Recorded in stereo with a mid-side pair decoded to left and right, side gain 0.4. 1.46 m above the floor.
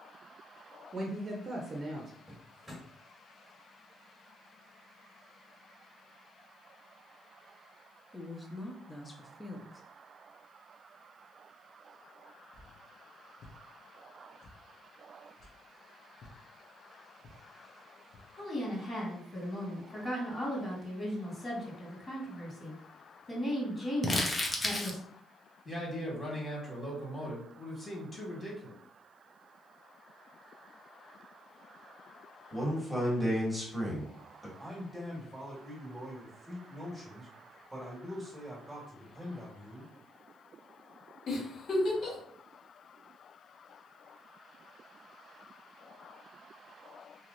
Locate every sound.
0.9 s a woman speaking: 40° right, 0.8 m
2.3 s a drawer: straight ahead, 1.7 m
8.1 s a woman speaking: 10° left, 0.8 m
12.5 s a whoosh: 60° left, 0.9 m
18.4 s a woman speaking: 30° left, 2.0 m
24.0 s crumpling: 20° left, 0.8 m
25.6 s a man speaking: 25° left, 1.9 m
32.5 s a man speaking: 5° left, 1.7 m
34.6 s a man speaking: 10° right, 1.6 m
41.3 s a giggle: 60° left, 2.0 m